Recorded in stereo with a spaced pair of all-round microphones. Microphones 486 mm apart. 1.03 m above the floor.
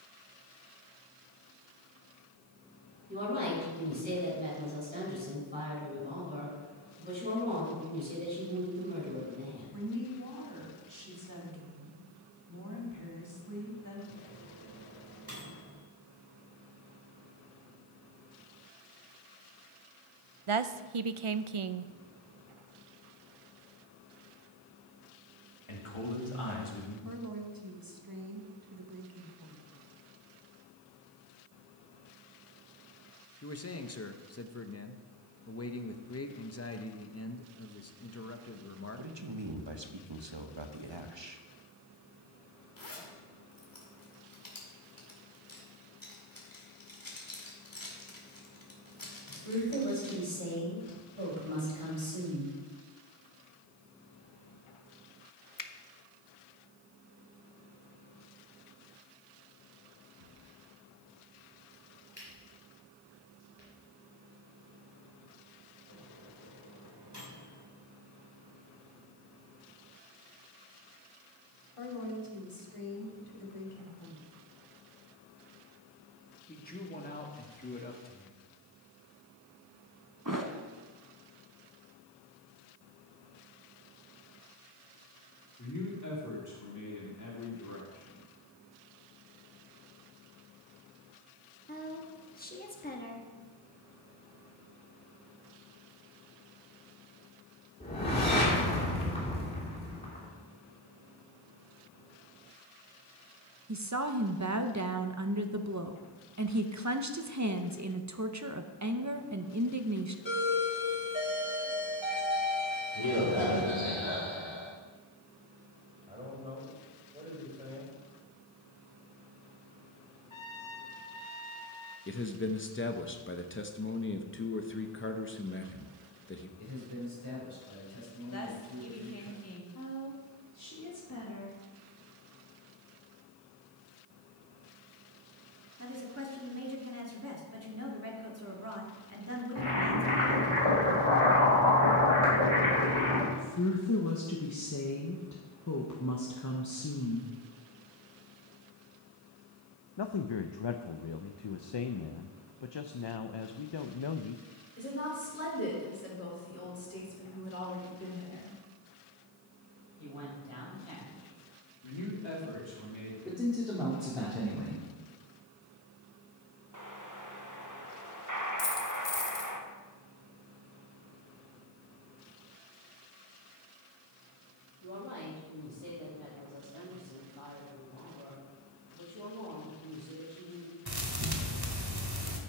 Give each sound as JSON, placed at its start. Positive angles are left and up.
{"t": 3.1, "sound": "a woman speaking", "side_deg": -15, "distance_m": 5.5}
{"t": 9.7, "sound": "a woman speaking", "side_deg": -35, "distance_m": 2.5}
{"t": 14.1, "sound": "a microwave", "side_deg": -40, "distance_m": 3.0}
{"t": 20.5, "sound": "a woman speaking", "side_deg": -75, "distance_m": 0.6}
{"t": 25.7, "sound": "a man speaking", "side_deg": 70, "distance_m": 2.0}
{"t": 27.1, "sound": "a woman speaking", "side_deg": -40, "distance_m": 1.4}
{"t": 33.4, "sound": "a man speaking", "side_deg": 30, "distance_m": 0.8}
{"t": 39.0, "sound": "a man speaking", "side_deg": -55, "distance_m": 1.0}
{"t": 42.8, "sound": "a zipper", "side_deg": 40, "distance_m": 1.9}
{"t": 49.3, "sound": "a woman speaking", "side_deg": -70, "distance_m": 4.5}
{"t": 55.6, "sound": "a finger snap", "side_deg": 40, "distance_m": 0.6}
{"t": 60.2, "sound": "a crack", "side_deg": -55, "distance_m": 4.5}
{"t": 65.9, "sound": "a microwave", "side_deg": -35, "distance_m": 5.5}
{"t": 71.8, "sound": "a woman speaking", "side_deg": 85, "distance_m": 2.5}
{"t": 76.5, "sound": "a man speaking", "side_deg": 20, "distance_m": 1.5}
{"t": 80.2, "sound": "a thud", "side_deg": -40, "distance_m": 1.1}
{"t": 85.6, "sound": "a man speaking", "side_deg": 35, "distance_m": 2.0}
{"t": 91.7, "sound": "a woman speaking", "side_deg": 15, "distance_m": 1.5}
{"t": 97.8, "sound": "a whoosh", "side_deg": 10, "distance_m": 3.0}
{"t": 103.7, "sound": "a woman speaking", "side_deg": -35, "distance_m": 0.7}
{"t": 110.2, "sound": "a doorbell", "side_deg": 60, "distance_m": 4.0}
{"t": 116.1, "sound": "a man speaking", "side_deg": -15, "distance_m": 5.0}
{"t": 120.3, "sound": "a trumpet", "side_deg": 70, "distance_m": 3.0}
{"t": 122.1, "sound": "a man speaking", "side_deg": 25, "distance_m": 0.7}
{"t": 126.6, "sound": "a man speaking", "side_deg": -50, "distance_m": 4.5}
{"t": 128.3, "sound": "a woman speaking", "side_deg": 30, "distance_m": 1.9}
{"t": 129.8, "sound": "a woman speaking", "side_deg": 35, "distance_m": 2.0}
{"t": 135.8, "sound": "a woman speaking", "side_deg": -30, "distance_m": 2.5}
{"t": 139.6, "sound": "boiling", "side_deg": -80, "distance_m": 3.5}
{"t": 143.3, "sound": "a woman speaking", "side_deg": 35, "distance_m": 1.0}
{"t": 150.0, "sound": "a man speaking", "side_deg": 55, "distance_m": 0.5}
{"t": 154.8, "sound": "a woman speaking", "side_deg": 25, "distance_m": 3.5}
{"t": 160.0, "sound": "a man speaking", "side_deg": 80, "distance_m": 4.5}
{"t": 161.8, "sound": "a man speaking", "side_deg": 65, "distance_m": 2.0}
{"t": 163.2, "sound": "a man speaking", "side_deg": 0, "distance_m": 2.0}
{"t": 166.7, "sound": "an explosion", "side_deg": -35, "distance_m": 1.2}
{"t": 168.6, "sound": "a dropped coin", "side_deg": 55, "distance_m": 1.3}
{"t": 174.8, "sound": "a woman speaking", "side_deg": 70, "distance_m": 2.5}
{"t": 180.9, "sound": "a thud", "side_deg": -45, "distance_m": 1.5}